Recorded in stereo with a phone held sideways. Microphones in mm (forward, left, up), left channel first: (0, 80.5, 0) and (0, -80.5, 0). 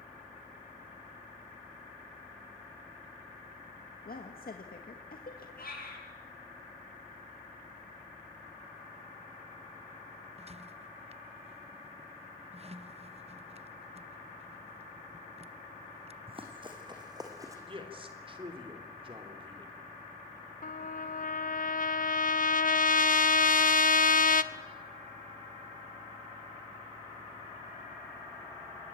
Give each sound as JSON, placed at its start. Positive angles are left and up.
{"t": 4.0, "sound": "a woman speaking", "side_deg": 70, "distance_m": 1.9}
{"t": 5.6, "sound": "a cat meowing", "side_deg": 70, "distance_m": 9.5}
{"t": 10.4, "sound": "a squeak", "side_deg": -40, "distance_m": 0.8}
{"t": 16.3, "sound": "running footsteps", "side_deg": -35, "distance_m": 3.5}
{"t": 17.7, "sound": "a man speaking", "side_deg": -35, "distance_m": 3.5}
{"t": 20.6, "sound": "a trumpet", "side_deg": 60, "distance_m": 0.9}